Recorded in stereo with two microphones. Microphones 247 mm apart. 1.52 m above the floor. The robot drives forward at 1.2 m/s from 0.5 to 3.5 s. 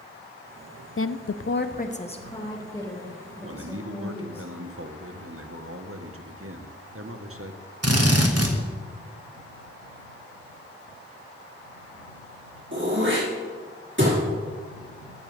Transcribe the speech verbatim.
Then the poor princess cried bitterly. While the needlework had been unfolded and they were all ready to begin, their mother said,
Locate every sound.
1.0 s a woman speaking: 55° left (ahead or behind), 0.6 m; by 4.4 s 10° left (ahead or behind), 3 m
3.4 s a man speaking: 60° right (ahead or behind), 1.1 m
7.8 s a drill: 75° right (ahead or behind), 1.5 m
12.7 s throat clearing: 50° right (ahead or behind), 4 m